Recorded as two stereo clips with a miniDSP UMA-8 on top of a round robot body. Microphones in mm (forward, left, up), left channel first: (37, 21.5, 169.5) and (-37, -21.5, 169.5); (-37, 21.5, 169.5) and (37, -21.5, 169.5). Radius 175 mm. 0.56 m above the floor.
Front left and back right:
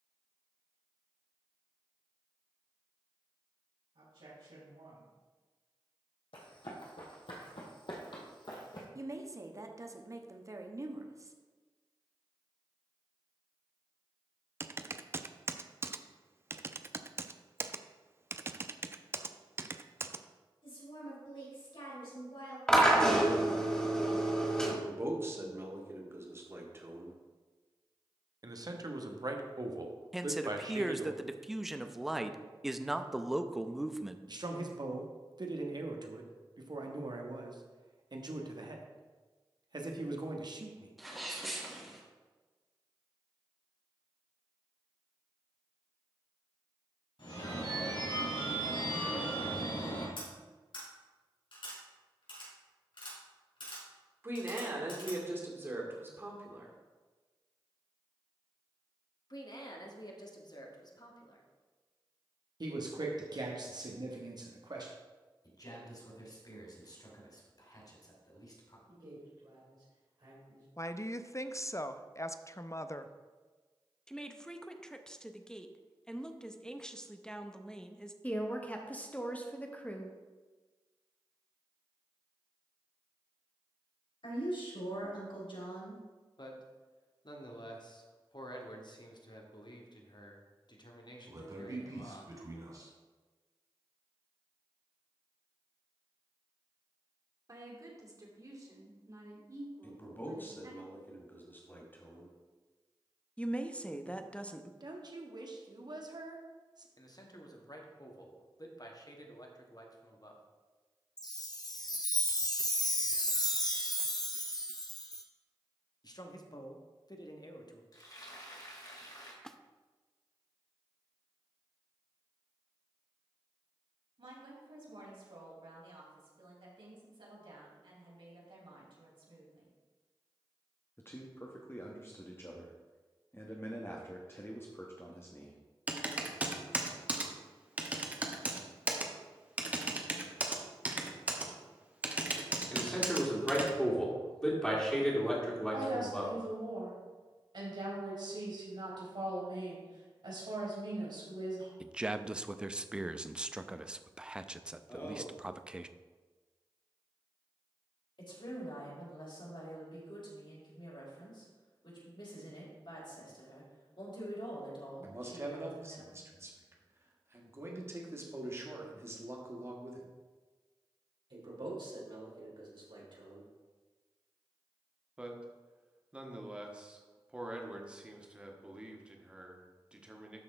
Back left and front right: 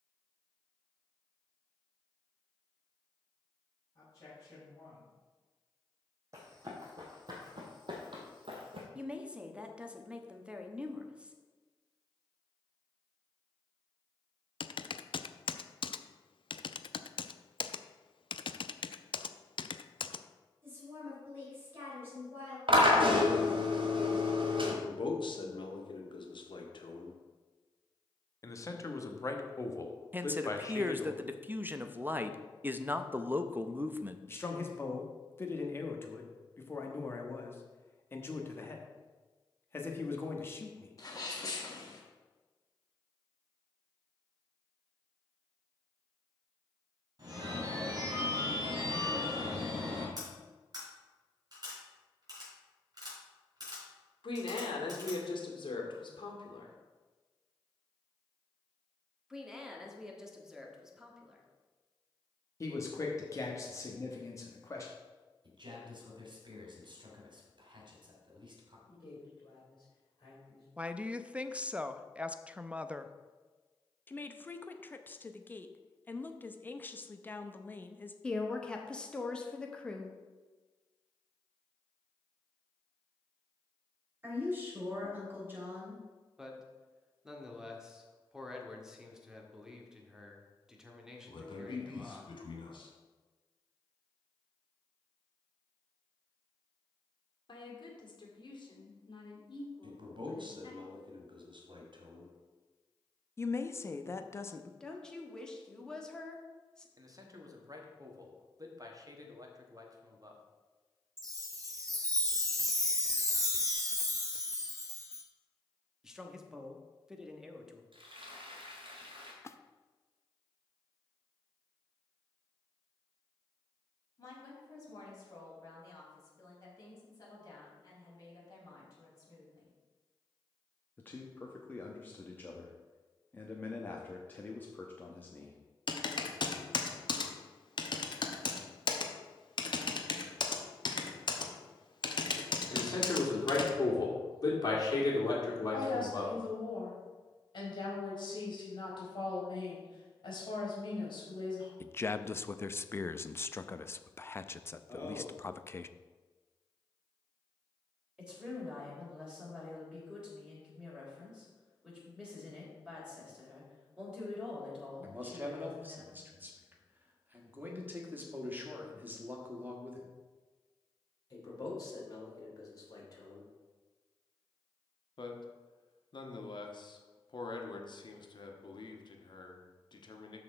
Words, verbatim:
Objection one. You may say that doesn't make them very numerous. The swarm of Blake scatters in wild... Both, said Melick in a businesslike tone. In the center was a bright oval. Hence it appears that the diffusion of light is not the local movement. Strung his bow, fitted an arrow to it, before I knew where I was, and drew it to the head, as if he was going to shoot me. Queen Anne, as we have just observed, was popular. Queen Anne, as we have just observed, was popular. He was quick to catch the significance of the question. He jabbed us with their spears and struck at us with the hatchets at the least part. He gave it to Gladys. Why do you think so? Asked her mother. She made frequent trips to the gate and looked as anxiously down the lane as... Here were kept the stores for the crew. Are you sure, Uncle John? But, nonetheless, poor Edward seems to have believed in her determination. Let there be peace between us. By a good distribution, not an equal... It provokes, said Melick in a businesslike tone. You may say that doesn't... Don't you wish you was her? In the center was a bright oval, lit by shaded electric lights from above. He strung his bow, fitted an arrow to it. Mike went for his morning stroll around the office, feeling that things had settled down and had made up their mind to run smoothly. The two perfectly understood each other, and a minute after, Teddy was perched on his knee. In the center was a bright oval, lit by shaded electric lights from above. The war, and downward ceased he not to follow Maine, as far as Minos, who lays... He jabbed us with their spears and struck at us with the hatchets at the oh. least provocation. It's ruined I am unless somebody will be good to me and give me a reference, which Missus in it, bad says to her, won't do it all at all. I must have another, said Mister Inspector. I'm going to take this boat ashore and his luck along with it. Paper boat, said Melick in a businesslike tone. But, nonetheless, poor Edward seems to have believed in her determination.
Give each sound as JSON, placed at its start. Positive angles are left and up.
{"t": 4.0, "sound": "a man speaking", "azimuth_deg": -160, "distance_m": 4.0}
{"t": 6.3, "sound": "running footsteps", "azimuth_deg": 25, "distance_m": 2.5}
{"t": 8.9, "sound": "a woman speaking", "azimuth_deg": -105, "distance_m": 1.2}
{"t": 14.6, "sound": "typing on a keyboard", "azimuth_deg": 150, "distance_m": 0.5}
{"t": 20.6, "sound": "a woman speaking", "azimuth_deg": 30, "distance_m": 3.5}
{"t": 22.7, "sound": "a drill", "azimuth_deg": -50, "distance_m": 1.5}
{"t": 24.6, "sound": "a man speaking", "azimuth_deg": 155, "distance_m": 1.7}
{"t": 28.4, "sound": "a man speaking", "azimuth_deg": -170, "distance_m": 1.3}
{"t": 30.1, "sound": "a man speaking", "azimuth_deg": -65, "distance_m": 0.8}
{"t": 34.3, "sound": "a man speaking", "azimuth_deg": -155, "distance_m": 1.4}
{"t": 41.0, "sound": "a sneeze", "azimuth_deg": 120, "distance_m": 1.6}
{"t": 47.2, "sound": "a phone ringing", "azimuth_deg": 15, "distance_m": 3.5}
{"t": 50.2, "sound": "cutlery clinking", "azimuth_deg": 15, "distance_m": 4.5}
{"t": 54.2, "sound": "a woman speaking", "azimuth_deg": 150, "distance_m": 2.0}
{"t": 59.3, "sound": "a woman speaking", "azimuth_deg": 55, "distance_m": 1.8}
{"t": 62.6, "sound": "a man speaking", "azimuth_deg": -165, "distance_m": 1.3}
{"t": 65.4, "sound": "a man speaking", "azimuth_deg": -10, "distance_m": 3.0}
{"t": 68.9, "sound": "a man speaking", "azimuth_deg": 180, "distance_m": 3.5}
{"t": 70.8, "sound": "a woman speaking", "azimuth_deg": 35, "distance_m": 0.7}
{"t": 74.1, "sound": "a woman speaking", "azimuth_deg": 105, "distance_m": 0.9}
{"t": 78.2, "sound": "a woman speaking", "azimuth_deg": 80, "distance_m": 1.2}
{"t": 84.2, "sound": "a woman speaking", "azimuth_deg": 35, "distance_m": 3.5}
{"t": 86.4, "sound": "a man speaking", "azimuth_deg": 55, "distance_m": 1.7}
{"t": 91.3, "sound": "a man speaking", "azimuth_deg": 165, "distance_m": 3.0}
{"t": 97.5, "sound": "a woman speaking", "azimuth_deg": 165, "distance_m": 2.5}
{"t": 99.8, "sound": "a man speaking", "azimuth_deg": -35, "distance_m": 2.0}
{"t": 103.4, "sound": "a woman speaking", "azimuth_deg": 100, "distance_m": 0.9}
{"t": 104.8, "sound": "a woman speaking", "azimuth_deg": -130, "distance_m": 1.7}
{"t": 107.0, "sound": "a man speaking", "azimuth_deg": 5, "distance_m": 1.7}
{"t": 111.2, "sound": "a chime", "azimuth_deg": 10, "distance_m": 1.4}
{"t": 116.0, "sound": "a man speaking", "azimuth_deg": 50, "distance_m": 1.2}
{"t": 117.9, "sound": "frying", "azimuth_deg": -15, "distance_m": 1.9}
{"t": 119.4, "sound": "a splash", "azimuth_deg": 110, "distance_m": 0.7}
{"t": 124.2, "sound": "a woman speaking", "azimuth_deg": -160, "distance_m": 4.0}
{"t": 131.0, "sound": "a man speaking", "azimuth_deg": 85, "distance_m": 1.0}
{"t": 135.9, "sound": "typing on a keyboard", "azimuth_deg": 140, "distance_m": 1.2}
{"t": 142.7, "sound": "a man speaking", "azimuth_deg": 110, "distance_m": 2.0}
{"t": 145.7, "sound": "a woman speaking", "azimuth_deg": -175, "distance_m": 4.0}
{"t": 151.8, "sound": "a man speaking", "azimuth_deg": 145, "distance_m": 0.7}
{"t": 154.9, "sound": "a man speaking", "azimuth_deg": 90, "distance_m": 2.0}
{"t": 158.2, "sound": "a woman speaking", "azimuth_deg": 50, "distance_m": 4.0}
{"t": 165.0, "sound": "a man speaking", "azimuth_deg": -95, "distance_m": 1.9}
{"t": 171.3, "sound": "a man speaking", "azimuth_deg": -165, "distance_m": 3.5}
{"t": 175.2, "sound": "a man speaking", "azimuth_deg": 135, "distance_m": 1.4}